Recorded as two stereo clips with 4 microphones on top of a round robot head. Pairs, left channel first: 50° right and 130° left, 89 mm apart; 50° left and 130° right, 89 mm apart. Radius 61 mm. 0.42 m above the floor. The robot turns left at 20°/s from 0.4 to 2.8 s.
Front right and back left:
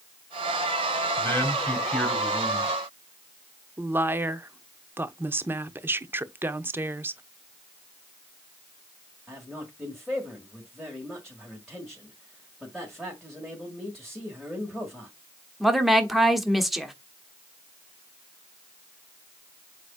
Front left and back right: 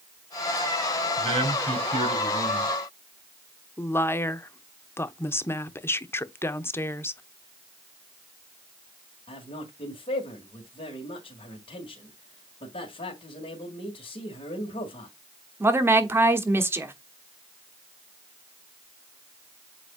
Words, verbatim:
Then he appeared in the room. Liar, thought Miss Mapp as she tripped downstairs. I have not been favoured with very much of her attention, but that fact has enabled me to see her in profile. Mother Magpie's missed you.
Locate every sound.
1.2 s a man speaking: 115° right, 2.5 m; by 2.7 s 145° right, 2.5 m
3.8 s a woman speaking: 85° left, 0.8 m
9.3 s a man speaking: 40° left, 2 m
15.6 s a woman speaking: 145° right, 1.4 m